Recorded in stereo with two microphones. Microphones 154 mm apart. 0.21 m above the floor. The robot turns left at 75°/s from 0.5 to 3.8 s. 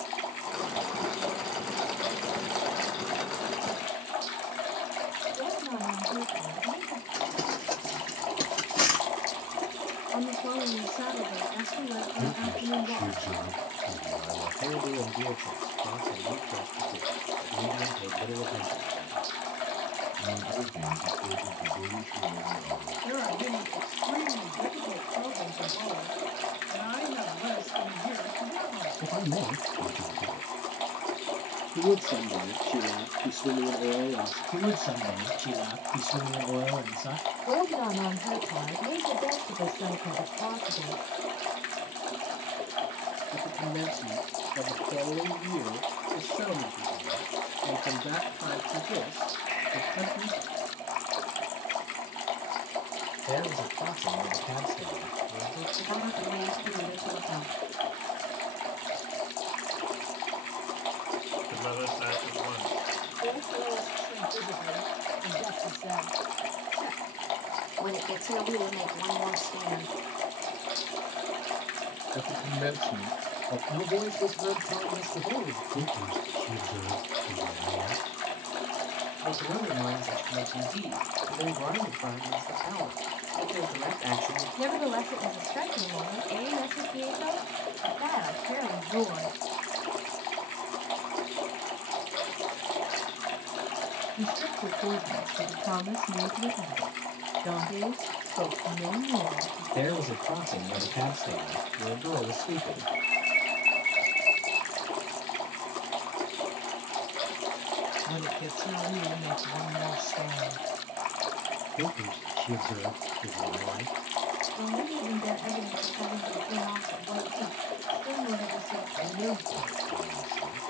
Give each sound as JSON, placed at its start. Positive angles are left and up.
{"t": 5.4, "sound": "a woman speaking", "side_deg": 10, "distance_m": 1.5}
{"t": 7.1, "sound": "crumpling", "side_deg": 30, "distance_m": 2.5}
{"t": 10.1, "sound": "a woman speaking", "side_deg": 30, "distance_m": 2.5}
{"t": 12.2, "sound": "a man speaking", "side_deg": 25, "distance_m": 2.0}
{"t": 14.6, "sound": "a man speaking", "side_deg": 35, "distance_m": 2.5}
{"t": 20.2, "sound": "a man speaking", "side_deg": 0, "distance_m": 2.0}
{"t": 23.0, "sound": "a woman speaking", "side_deg": 20, "distance_m": 3.0}
{"t": 29.0, "sound": "a man speaking", "side_deg": 35, "distance_m": 1.5}
{"t": 31.8, "sound": "a man speaking", "side_deg": 50, "distance_m": 2.5}
{"t": 34.5, "sound": "a man speaking", "side_deg": -5, "distance_m": 1.8}
{"t": 37.5, "sound": "a woman speaking", "side_deg": 20, "distance_m": 1.0}
{"t": 43.3, "sound": "a man speaking", "side_deg": 45, "distance_m": 2.5}
{"t": 49.4, "sound": "breathing", "side_deg": 30, "distance_m": 2.5}
{"t": 53.3, "sound": "a man speaking", "side_deg": 25, "distance_m": 1.1}
{"t": 55.8, "sound": "a woman speaking", "side_deg": 30, "distance_m": 2.5}
{"t": 61.5, "sound": "a man speaking", "side_deg": 25, "distance_m": 1.8}
{"t": 63.2, "sound": "a woman speaking", "side_deg": 20, "distance_m": 1.8}
{"t": 67.8, "sound": "a woman speaking", "side_deg": 30, "distance_m": 1.4}
{"t": 72.1, "sound": "a man speaking", "side_deg": -5, "distance_m": 1.1}
{"t": 73.7, "sound": "a man speaking", "side_deg": 20, "distance_m": 2.5}
{"t": 75.7, "sound": "a man speaking", "side_deg": 25, "distance_m": 2.0}
{"t": 79.2, "sound": "a man speaking", "side_deg": -20, "distance_m": 1.7}
{"t": 84.6, "sound": "a woman speaking", "side_deg": -5, "distance_m": 1.4}
{"t": 87.8, "sound": "a woman speaking", "side_deg": -45, "distance_m": 2.0}
{"t": 94.2, "sound": "a woman speaking", "side_deg": -10, "distance_m": 1.1}
{"t": 99.8, "sound": "a man speaking", "side_deg": -20, "distance_m": 1.3}
{"t": 102.9, "sound": "an alarm", "side_deg": 5, "distance_m": 1.5}
{"t": 108.1, "sound": "a woman speaking", "side_deg": 30, "distance_m": 1.2}
{"t": 111.8, "sound": "a man speaking", "side_deg": 5, "distance_m": 2.5}
{"t": 114.6, "sound": "a woman speaking", "side_deg": 5, "distance_m": 1.9}
{"t": 119.0, "sound": "a man speaking", "side_deg": -20, "distance_m": 1.2}